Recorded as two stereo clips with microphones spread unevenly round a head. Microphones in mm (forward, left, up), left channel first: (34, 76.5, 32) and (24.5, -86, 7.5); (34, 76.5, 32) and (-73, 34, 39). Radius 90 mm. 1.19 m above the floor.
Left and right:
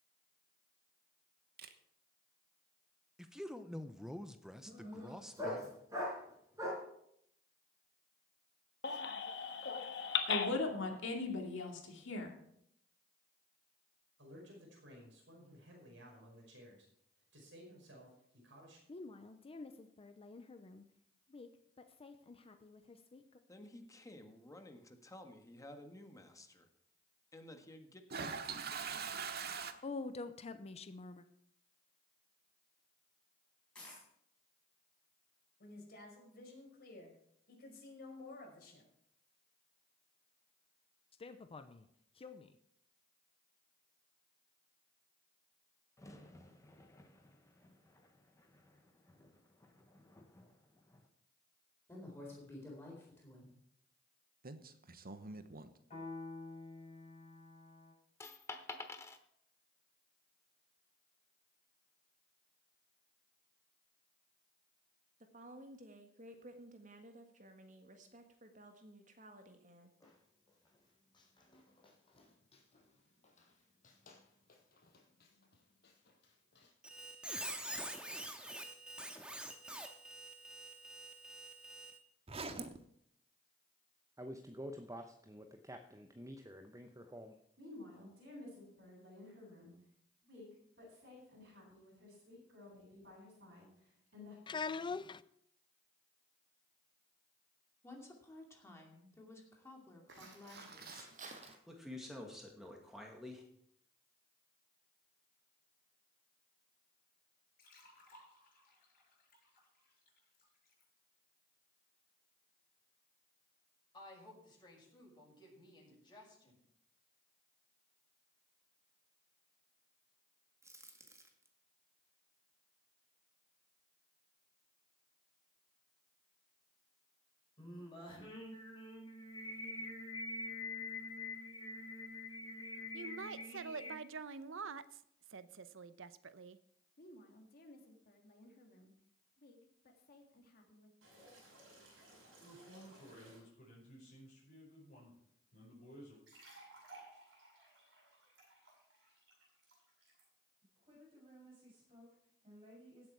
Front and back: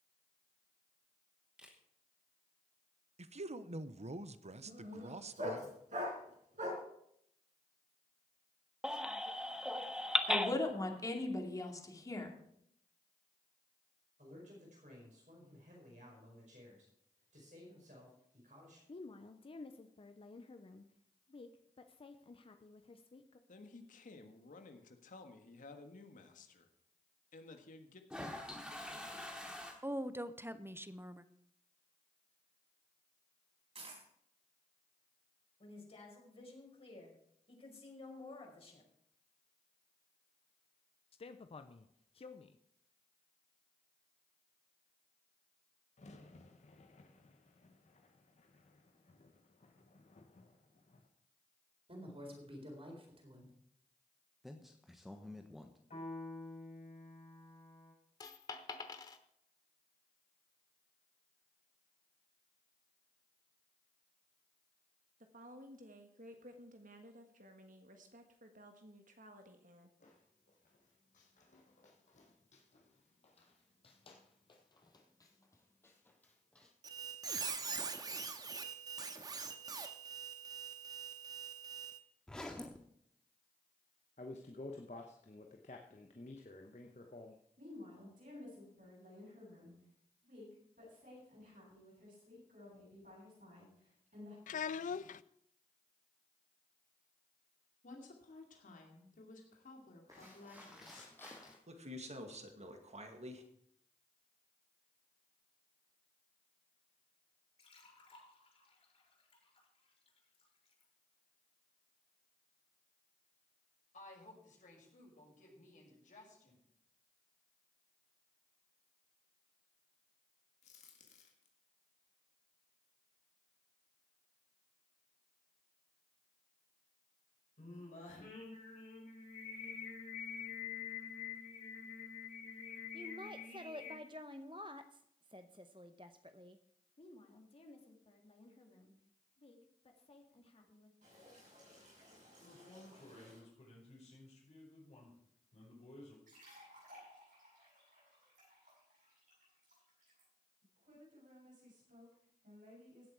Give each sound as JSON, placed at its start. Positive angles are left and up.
{"t": 1.6, "sound": "a camera shutter", "azimuth_deg": -75, "distance_m": 1.1}
{"t": 3.2, "sound": "a man speaking", "azimuth_deg": -175, "distance_m": 0.8}
{"t": 4.7, "sound": "a dog barking", "azimuth_deg": -170, "distance_m": 4.0}
{"t": 8.8, "sound": "a baby crying", "azimuth_deg": 120, "distance_m": 1.3}
{"t": 10.3, "sound": "a woman speaking", "azimuth_deg": 85, "distance_m": 2.5}
{"t": 14.2, "sound": "a man speaking", "azimuth_deg": -115, "distance_m": 5.0}
{"t": 18.9, "sound": "a woman speaking", "azimuth_deg": 30, "distance_m": 0.9}
{"t": 23.5, "sound": "a man speaking", "azimuth_deg": 15, "distance_m": 1.6}
{"t": 28.1, "sound": "a toilet flushing", "azimuth_deg": -75, "distance_m": 1.0}
{"t": 29.8, "sound": "a woman speaking", "azimuth_deg": 135, "distance_m": 0.8}
{"t": 33.8, "sound": "a dropped coin", "azimuth_deg": 170, "distance_m": 4.0}
{"t": 35.6, "sound": "a woman speaking", "azimuth_deg": 60, "distance_m": 5.0}
{"t": 41.1, "sound": "a man speaking", "azimuth_deg": 30, "distance_m": 0.7}
{"t": 46.0, "sound": "a crack", "azimuth_deg": 10, "distance_m": 1.5}
{"t": 51.9, "sound": "a woman speaking", "azimuth_deg": 165, "distance_m": 4.0}
{"t": 54.4, "sound": "a man speaking", "azimuth_deg": -70, "distance_m": 1.0}
{"t": 55.9, "sound": "a piano", "azimuth_deg": 40, "distance_m": 7.0}
{"t": 58.2, "sound": "a dropped coin", "azimuth_deg": 45, "distance_m": 0.9}
{"t": 65.2, "sound": "a woman speaking", "azimuth_deg": -140, "distance_m": 1.7}
{"t": 70.0, "sound": "footsteps", "azimuth_deg": 20, "distance_m": 5.0}
{"t": 76.8, "sound": "a squeak", "azimuth_deg": 175, "distance_m": 0.7}
{"t": 82.3, "sound": "a zipper", "azimuth_deg": -65, "distance_m": 0.7}
{"t": 84.2, "sound": "a man speaking", "azimuth_deg": -20, "distance_m": 0.8}
{"t": 87.6, "sound": "a woman speaking", "azimuth_deg": -130, "distance_m": 9.0}
{"t": 94.5, "sound": "a child speaking", "azimuth_deg": 25, "distance_m": 0.5}
{"t": 97.8, "sound": "a woman speaking", "azimuth_deg": 15, "distance_m": 2.5}
{"t": 100.1, "sound": "footsteps", "azimuth_deg": -90, "distance_m": 2.5}
{"t": 101.7, "sound": "a man speaking", "azimuth_deg": 180, "distance_m": 2.0}
{"t": 107.6, "sound": "a splash", "azimuth_deg": 55, "distance_m": 7.0}
{"t": 113.9, "sound": "a woman speaking", "azimuth_deg": 25, "distance_m": 6.5}
{"t": 120.6, "sound": "a crack", "azimuth_deg": -20, "distance_m": 1.8}
{"t": 127.6, "sound": "singing", "azimuth_deg": 25, "distance_m": 5.0}
{"t": 132.9, "sound": "a woman speaking", "azimuth_deg": -95, "distance_m": 0.7}
{"t": 137.0, "sound": "a woman speaking", "azimuth_deg": 55, "distance_m": 2.5}
{"t": 141.0, "sound": "dripping", "azimuth_deg": -110, "distance_m": 5.5}
{"t": 142.4, "sound": "a man speaking", "azimuth_deg": 45, "distance_m": 5.5}
{"t": 146.3, "sound": "a splash", "azimuth_deg": -120, "distance_m": 8.0}
{"t": 150.6, "sound": "a woman speaking", "azimuth_deg": -155, "distance_m": 6.5}